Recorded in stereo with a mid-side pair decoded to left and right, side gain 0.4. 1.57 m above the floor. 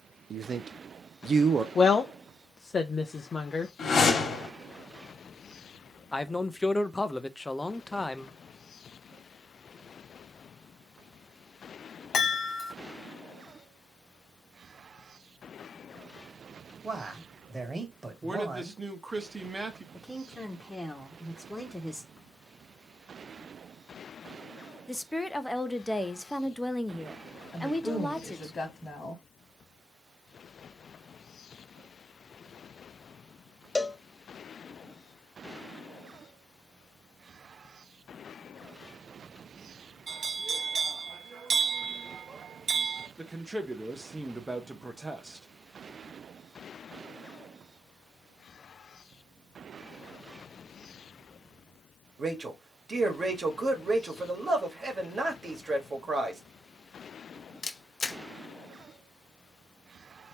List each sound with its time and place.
0.3 s a man speaking: 55° right, 0.6 m
1.8 s a woman speaking: 45° left, 0.6 m
3.8 s a whoosh: 60° left, 1.4 m
6.1 s a man speaking: 15° left, 0.7 m
12.1 s a chime: 65° left, 1.4 m
16.8 s a man speaking: 35° right, 1.8 m
18.2 s a man speaking: 30° right, 1.1 m
19.9 s a woman speaking: 5° left, 1.2 m
24.9 s a woman speaking: 5° left, 0.8 m
27.5 s a woman speaking: 35° left, 1.5 m
33.8 s a cowbell: 20° left, 0.6 m
40.1 s a bell: 50° right, 0.6 m
43.2 s a man speaking: 15° right, 0.8 m
52.2 s a man speaking: 45° right, 1.5 m
57.6 s a camera shutter: 35° left, 0.8 m